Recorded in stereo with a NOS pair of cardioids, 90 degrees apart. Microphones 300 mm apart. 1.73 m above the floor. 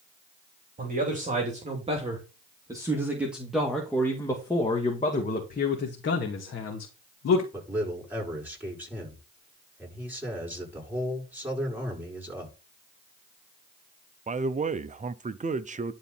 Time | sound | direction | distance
0.8 | a man speaking | 30° right | 3 m
7.5 | a man speaking | 5° right | 6.5 m
14.3 | a man speaking | 25° right | 0.8 m